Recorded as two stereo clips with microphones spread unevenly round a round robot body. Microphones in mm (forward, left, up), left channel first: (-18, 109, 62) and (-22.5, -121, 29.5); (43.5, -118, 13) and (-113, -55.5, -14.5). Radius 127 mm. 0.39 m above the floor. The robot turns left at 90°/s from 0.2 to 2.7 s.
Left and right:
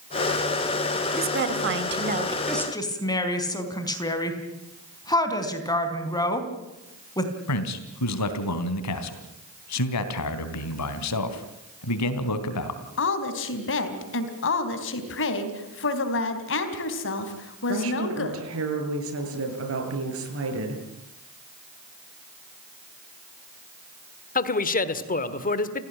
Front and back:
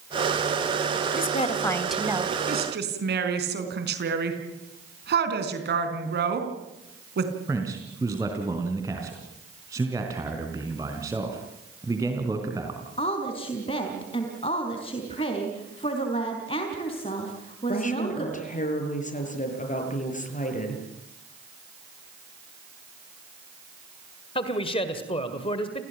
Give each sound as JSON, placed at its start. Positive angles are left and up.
{"t": 1.1, "sound": "a woman speaking", "azimuth_deg": -45, "distance_m": 2.5}
{"t": 2.5, "sound": "a woman speaking", "azimuth_deg": -175, "distance_m": 4.5}
{"t": 7.5, "sound": "a man speaking", "azimuth_deg": 85, "distance_m": 3.5}
{"t": 13.0, "sound": "a woman speaking", "azimuth_deg": 50, "distance_m": 4.0}
{"t": 17.7, "sound": "a woman speaking", "azimuth_deg": -65, "distance_m": 7.0}
{"t": 24.4, "sound": "a man speaking", "azimuth_deg": 40, "distance_m": 1.9}